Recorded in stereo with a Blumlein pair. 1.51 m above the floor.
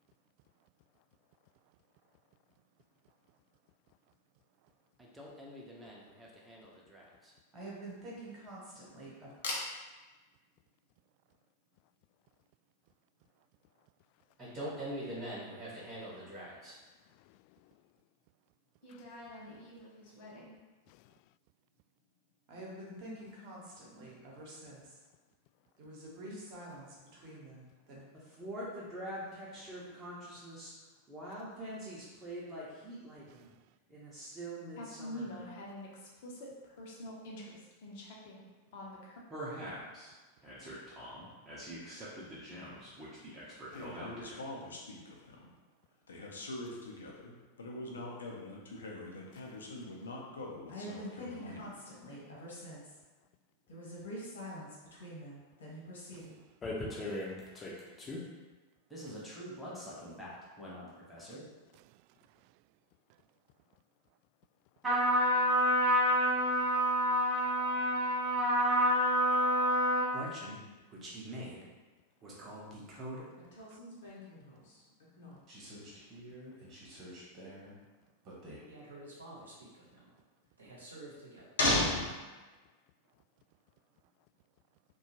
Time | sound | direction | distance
5.0 | a man speaking | 10° right | 0.6 m
7.5 | a woman speaking | 25° right | 1.0 m
9.4 | a camera shutter | 60° left | 0.5 m
14.4 | a man speaking | 35° right | 1.0 m
18.8 | a woman speaking | 45° left | 1.0 m
22.5 | a woman speaking | 45° right | 0.8 m
28.1 | a woman speaking | 15° right | 0.7 m
34.8 | a woman speaking | 50° left | 0.6 m
39.3 | a man speaking | 15° right | 0.6 m
43.7 | a man speaking | 70° left | 0.5 m
50.7 | a woman speaking | 70° left | 1.2 m
56.6 | tearing paper | 20° left | 0.6 m
58.9 | a man speaking | 5° left | 0.9 m
64.8 | a trumpet | 15° right | 1.0 m
70.1 | a man speaking | 30° right | 0.7 m
73.4 | a woman speaking | 60° left | 0.8 m
75.5 | a man speaking | 30° right | 1.1 m
78.7 | a man speaking | 70° right | 0.8 m
81.6 | a door slam | 65° left | 0.7 m